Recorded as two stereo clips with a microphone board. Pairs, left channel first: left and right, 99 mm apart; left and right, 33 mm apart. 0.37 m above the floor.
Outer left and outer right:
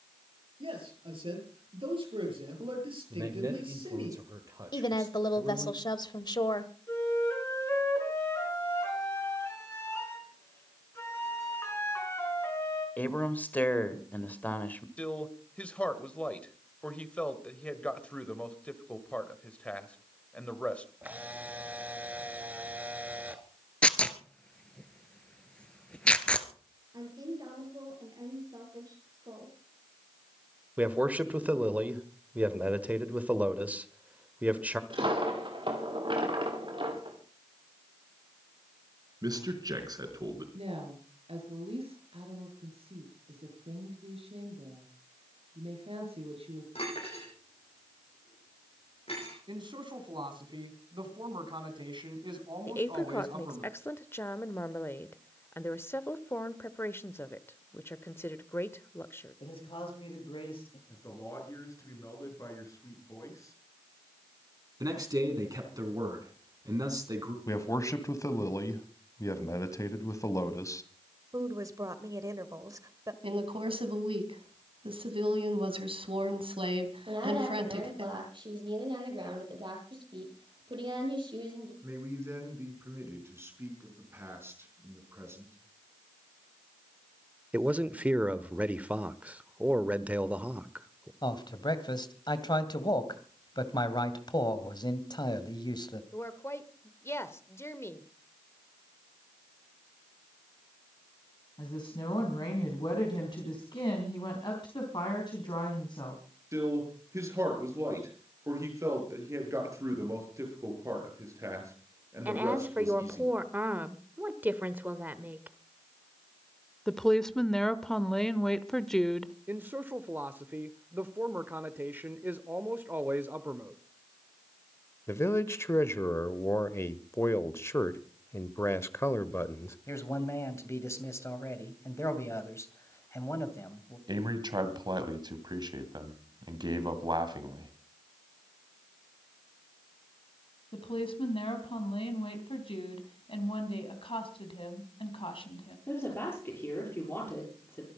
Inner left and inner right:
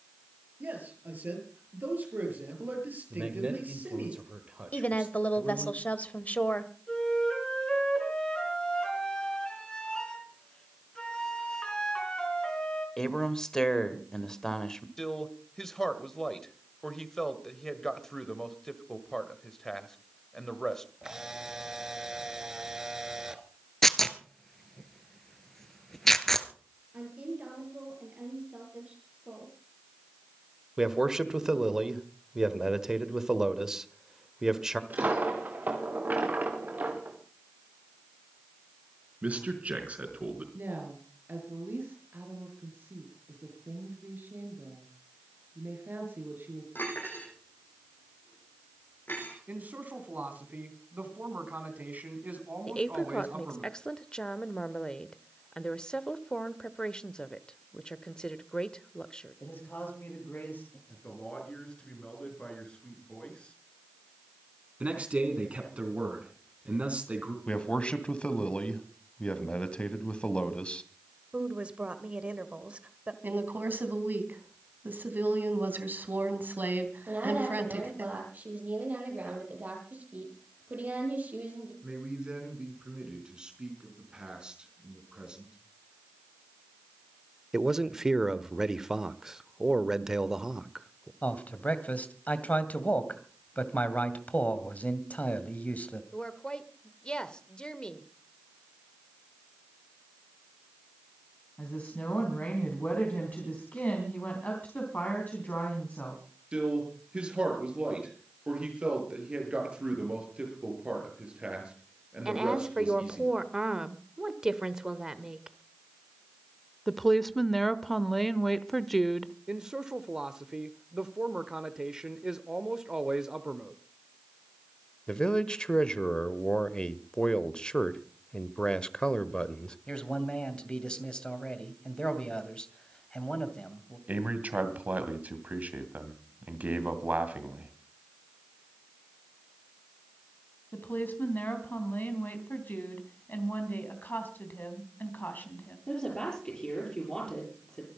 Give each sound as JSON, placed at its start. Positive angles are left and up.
{"t": 0.6, "sound": "a man speaking", "side_deg": -65, "distance_m": 7.5}
{"t": 3.1, "sound": "a man speaking", "side_deg": -40, "distance_m": 1.6}
{"t": 4.7, "sound": "a woman speaking", "side_deg": 50, "distance_m": 1.3}
{"t": 6.9, "sound": "a flute", "side_deg": 25, "distance_m": 5.0}
{"t": 13.0, "sound": "a man speaking", "side_deg": 20, "distance_m": 1.7}
{"t": 15.0, "sound": "a man speaking", "side_deg": 15, "distance_m": 1.6}
{"t": 21.0, "sound": "a camera shutter", "side_deg": -15, "distance_m": 1.5}
{"t": 23.8, "sound": "tearing paper", "side_deg": 10, "distance_m": 1.1}
{"t": 26.9, "sound": "a woman speaking", "side_deg": -45, "distance_m": 8.0}
{"t": 30.8, "sound": "a man speaking", "side_deg": -15, "distance_m": 1.4}
{"t": 34.9, "sound": "a dropped coin", "side_deg": -60, "distance_m": 4.0}
{"t": 39.2, "sound": "a man speaking", "side_deg": -45, "distance_m": 4.5}
{"t": 40.5, "sound": "a woman speaking", "side_deg": -80, "distance_m": 6.0}
{"t": 46.8, "sound": "cutlery clinking", "side_deg": 85, "distance_m": 10.0}
{"t": 49.5, "sound": "a man speaking", "side_deg": -55, "distance_m": 3.5}
{"t": 52.7, "sound": "a woman speaking", "side_deg": 25, "distance_m": 0.9}
{"t": 59.4, "sound": "a man speaking", "side_deg": 70, "distance_m": 7.5}
{"t": 60.9, "sound": "a man speaking", "side_deg": 35, "distance_m": 6.0}
{"t": 64.8, "sound": "a man speaking", "side_deg": -40, "distance_m": 3.5}
{"t": 67.5, "sound": "a man speaking", "side_deg": 35, "distance_m": 1.9}
{"t": 71.3, "sound": "a woman speaking", "side_deg": -35, "distance_m": 1.6}
{"t": 73.2, "sound": "a woman speaking", "side_deg": -70, "distance_m": 3.0}
{"t": 77.1, "sound": "a woman speaking", "side_deg": -55, "distance_m": 8.5}
{"t": 81.8, "sound": "a man speaking", "side_deg": -25, "distance_m": 5.0}
{"t": 87.5, "sound": "a man speaking", "side_deg": -15, "distance_m": 0.8}
{"t": 91.2, "sound": "a man speaking", "side_deg": 50, "distance_m": 1.9}
{"t": 96.1, "sound": "a woman speaking", "side_deg": 25, "distance_m": 1.3}
{"t": 101.6, "sound": "a woman speaking", "side_deg": 55, "distance_m": 3.5}
{"t": 106.5, "sound": "a man speaking", "side_deg": -30, "distance_m": 6.0}
{"t": 112.2, "sound": "a woman speaking", "side_deg": -20, "distance_m": 1.2}
{"t": 116.9, "sound": "a woman speaking", "side_deg": 5, "distance_m": 0.8}
{"t": 119.5, "sound": "a man speaking", "side_deg": -20, "distance_m": 0.8}
{"t": 125.1, "sound": "a man speaking", "side_deg": 25, "distance_m": 1.1}
{"t": 129.9, "sound": "a man speaking", "side_deg": 30, "distance_m": 2.5}
{"t": 134.1, "sound": "a man speaking", "side_deg": -50, "distance_m": 2.5}
{"t": 140.7, "sound": "a woman speaking", "side_deg": 65, "distance_m": 3.5}
{"t": 145.9, "sound": "a woman speaking", "side_deg": 25, "distance_m": 7.0}